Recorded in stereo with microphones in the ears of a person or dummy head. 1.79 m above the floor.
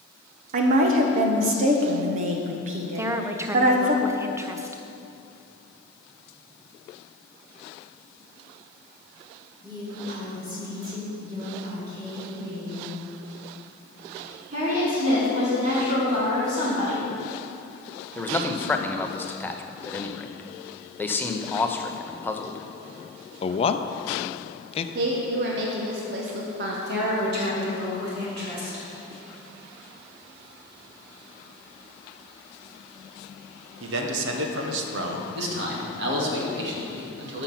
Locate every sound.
0.5 s a woman speaking: 45° right (ahead or behind), 1.0 m
3.0 s a woman speaking: 15° right (ahead or behind), 0.6 m
9.6 s a woman speaking: 30° right (ahead or behind), 4.5 m
14.5 s a woman speaking: 45° right (ahead or behind), 4.5 m
18.1 s a man speaking: 10° left (ahead or behind), 0.6 m
23.4 s a man speaking: 30° left (ahead or behind), 0.6 m
24.9 s a woman speaking: 60° right (ahead or behind), 1.1 m
26.9 s a woman speaking: 65° right (ahead or behind), 3.5 m
33.8 s a man speaking: 75° right (ahead or behind), 1.5 m
35.4 s a man speaking: 70° right (ahead or behind), 2.5 m